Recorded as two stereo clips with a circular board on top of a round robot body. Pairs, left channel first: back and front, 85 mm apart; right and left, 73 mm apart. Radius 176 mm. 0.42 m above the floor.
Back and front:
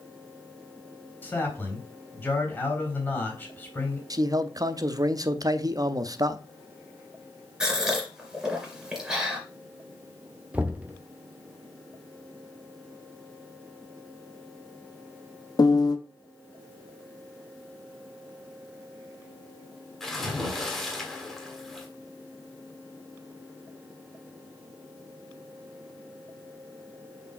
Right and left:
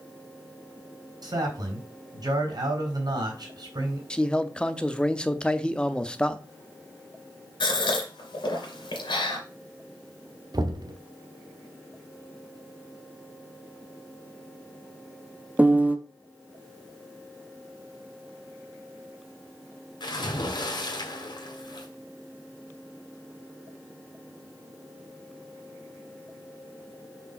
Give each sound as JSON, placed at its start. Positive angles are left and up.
{"t": 1.2, "sound": "a man speaking", "azimuth_deg": 110, "distance_m": 3.5}
{"t": 4.1, "sound": "a man speaking", "azimuth_deg": -15, "distance_m": 0.9}
{"t": 7.6, "sound": "a gasp", "azimuth_deg": -80, "distance_m": 2.5}
{"t": 10.5, "sound": "knocking", "azimuth_deg": 70, "distance_m": 1.3}
{"t": 15.6, "sound": "a piano", "azimuth_deg": 155, "distance_m": 1.2}
{"t": 20.0, "sound": "a splash", "azimuth_deg": -95, "distance_m": 2.5}